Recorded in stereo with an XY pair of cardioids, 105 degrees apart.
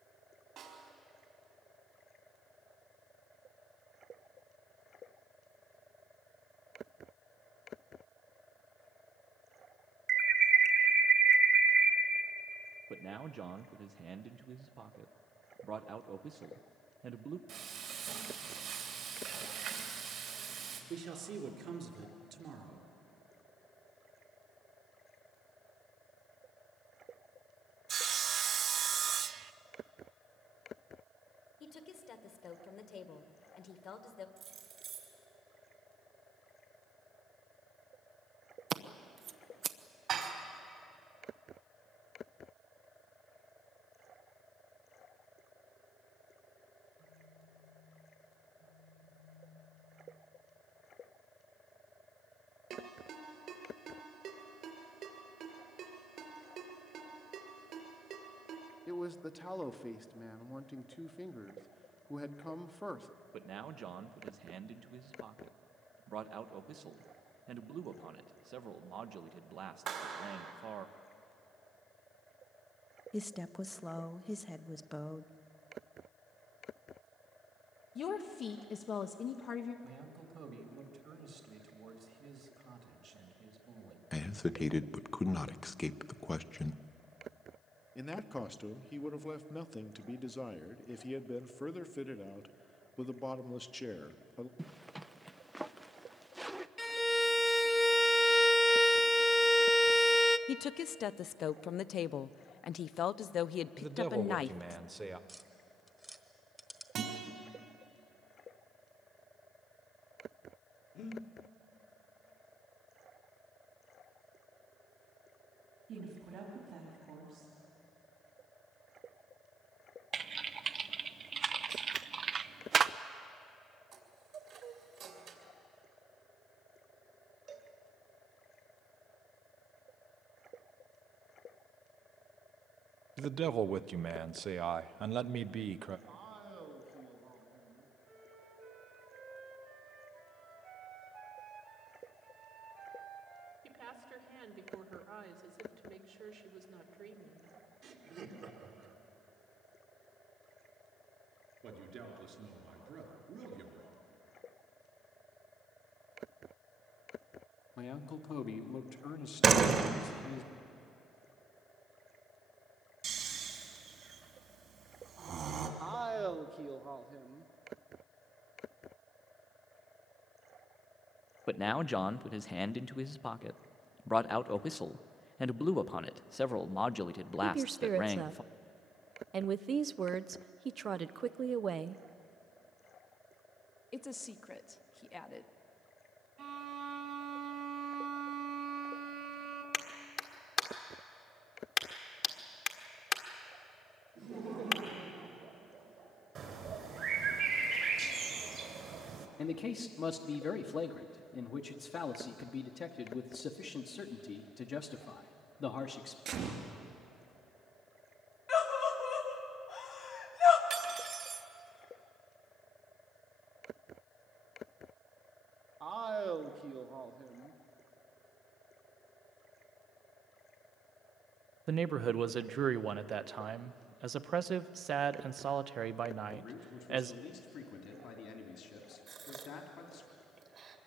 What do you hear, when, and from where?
0.6 s a snare drum: 70° right, 4 m
10.1 s an alarm: 60° right, 3 m
12.9 s a man speaking: 50° right, 0.8 m
17.5 s frying: 70° right, 3.5 m
20.9 s a man speaking: 60° right, 3.5 m
27.9 s sawing: 55° right, 0.6 m
31.6 s a woman speaking: 55° left, 1.8 m
34.4 s keys jangling: 60° right, 3.5 m
38.7 s scissors: 60° right, 0.8 m
40.1 s dishes clattering: 65° right, 3 m
47.0 s a phone buzzing: 65° right, 3.5 m
52.7 s a ringtone: 65° right, 4.5 m
58.9 s a man speaking: 5° left, 1.0 m
63.3 s a man speaking: 65° right, 1.3 m
69.9 s a clap: 70° right, 3 m
73.1 s a woman speaking: 10° left, 0.9 m
78.0 s a woman speaking: 55° left, 1.0 m
79.8 s a man speaking: 65° right, 3 m
84.1 s a man speaking: 20° left, 0.8 m
88.0 s a man speaking: 10° left, 1.0 m
94.6 s a zipper: 5° right, 0.6 m
96.8 s a violin: 5° left, 0.6 m
100.5 s a woman speaking: 60° left, 0.6 m
103.8 s a man speaking: 15° right, 1.3 m
105.3 s tapping: 10° right, 1.4 m
107.0 s a guitar: 65° right, 3.5 m
111.0 s breathing: 70° left, 1.9 m
115.9 s a woman speaking: 70° right, 3.5 m
120.1 s typing on a keyboard: 45° right, 0.7 m
123.9 s a chime: 60° right, 2.5 m
127.5 s a cowbell: 50° right, 2 m
133.2 s a man speaking: 60° right, 0.6 m
136.1 s a man speaking: 60° right, 3.5 m
138.0 s a flute: 70° right, 4 m
143.6 s a woman speaking: 65° right, 2.5 m
147.8 s laughter: 65° right, 2.5 m
151.6 s a man speaking: 70° right, 4.5 m
157.8 s a man speaking: 60° left, 1.6 m
159.4 s a door slam: 50° right, 2 m
163.0 s snoring: 55° right, 3 m
165.8 s a man speaking: 30° right, 1.3 m
171.5 s a man speaking: 15° left, 0.6 m
177.4 s a woman speaking: 50° right, 0.6 m
183.9 s a woman speaking: 20° left, 1.0 m
186.4 s a violin: 65° right, 3.5 m
189.7 s a clap: 45° left, 1.5 m
194.2 s laughter: 60° right, 2.5 m
196.3 s a bird: 60° right, 3.5 m
199.4 s a man speaking: 50° left, 1.3 m
206.2 s a gunshot: 65° right, 4 m
208.5 s a scream: 70° left, 1.9 m
210.7 s cutlery clinking: 50° right, 2 m
215.8 s a man speaking: 45° right, 1.4 m
221.7 s a man speaking: 55° right, 0.9 m
226.3 s a man speaking: 70° left, 3 m
229.1 s a gasp: 55° right, 2 m